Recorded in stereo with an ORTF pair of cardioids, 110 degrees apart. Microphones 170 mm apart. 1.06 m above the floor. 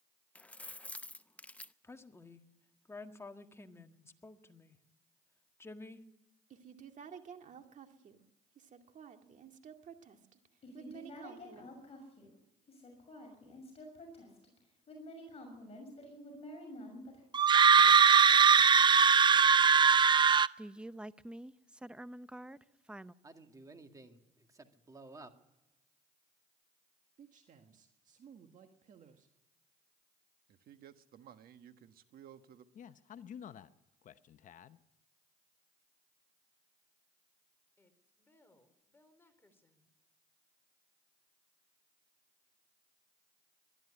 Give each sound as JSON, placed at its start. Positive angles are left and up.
{"t": 0.3, "sound": "keys jangling", "azimuth_deg": 10, "distance_m": 0.6}
{"t": 1.8, "sound": "a woman speaking", "azimuth_deg": 15, "distance_m": 1.6}
{"t": 6.5, "sound": "a woman speaking", "azimuth_deg": -50, "distance_m": 2.0}
{"t": 10.6, "sound": "a woman speaking", "azimuth_deg": 35, "distance_m": 6.5}
{"t": 17.3, "sound": "a scream", "azimuth_deg": -25, "distance_m": 0.7}
{"t": 20.6, "sound": "a woman speaking", "azimuth_deg": -5, "distance_m": 0.7}
{"t": 23.2, "sound": "a man speaking", "azimuth_deg": -20, "distance_m": 2.0}
{"t": 27.2, "sound": "a man speaking", "azimuth_deg": -50, "distance_m": 1.7}
{"t": 30.5, "sound": "a man speaking", "azimuth_deg": -65, "distance_m": 1.4}
{"t": 32.8, "sound": "a man speaking", "azimuth_deg": 50, "distance_m": 0.8}
{"t": 37.8, "sound": "a woman speaking", "azimuth_deg": 15, "distance_m": 4.0}